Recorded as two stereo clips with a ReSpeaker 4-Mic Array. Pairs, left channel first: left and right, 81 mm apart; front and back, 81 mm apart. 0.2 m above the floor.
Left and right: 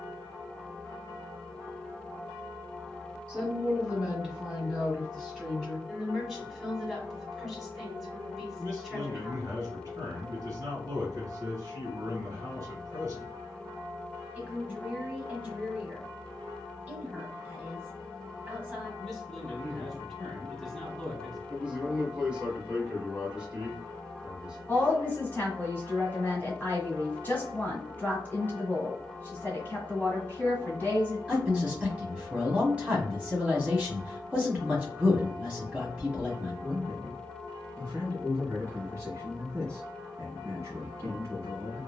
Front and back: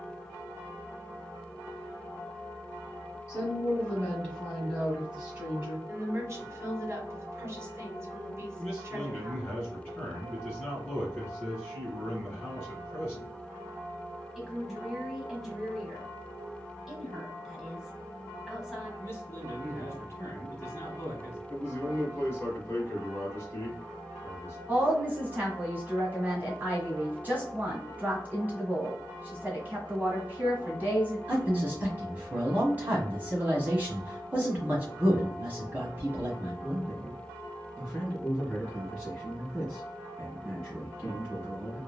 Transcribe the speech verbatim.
Send one of the men to find out if the stranger. Then the merchant filled it up with precious things from the beast's Miss treasure Fleming trove. has returned. It does not look as if she were in the house at present. It grew dreary and drearier. In her, that is. Outside, Miss Fleming has returned. It does not look as It was the only place I could think of, Your Majesty. I just... Old Missus Temple used to recommend an ivy leaf, just one, dropped into the bowl. She said it kept the water pure for days and... I've been suspecting for a long time that civilization wasn't much good unless it got people like my... One day, a friend overheard a conversation like this, and naturally came to overall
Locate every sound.
3.3 s a woman speaking: 20° right, 1.6 m; by 5.8 s 175° right, 1.4 m
5.9 s a woman speaking: 175° right, 1.3 m
8.6 s a man speaking: 65° right, 1.8 m
14.3 s a woman speaking: 105° right, 1.0 m
19.0 s a man speaking: 10° left, 1.1 m
21.5 s a man speaking: 25° right, 1.6 m
24.7 s a woman speaking: 130° left, 1.6 m
31.3 s a man speaking: 145° right, 1.4 m
36.6 s a man speaking: 70° right, 1.3 m